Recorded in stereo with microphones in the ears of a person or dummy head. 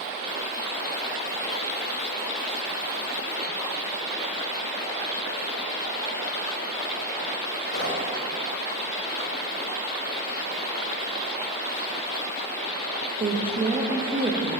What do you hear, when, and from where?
7.7 s knocking: 55° left (ahead or behind), 3.5 m
13.2 s a woman speaking: 20° right (ahead or behind), 1.1 m